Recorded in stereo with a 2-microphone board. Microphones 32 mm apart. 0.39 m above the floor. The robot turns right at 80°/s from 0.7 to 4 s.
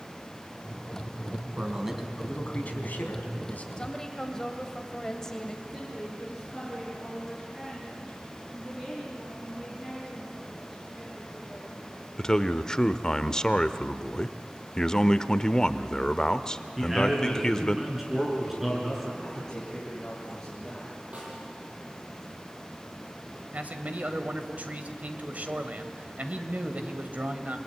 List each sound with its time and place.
1.6 s a man speaking: 35° right, 3 m; by 3.7 s 130° left, 3 m
3.8 s a woman speaking: 30° left (ahead or behind), 2.5 m; by 5.6 s 15° left (ahead or behind), 2.5 m
5.7 s a woman speaking: 20° right (ahead or behind), 7 m
12.2 s a man speaking: 20° left (ahead or behind), 0.8 m
16.8 s a man speaking: 10° right (ahead or behind), 6 m
19.2 s a man speaking: 10° left (ahead or behind), 7 m
21.1 s a snare drum: 50° right (ahead or behind), 8 m
23.5 s a man speaking: 55° right (ahead or behind), 2.0 m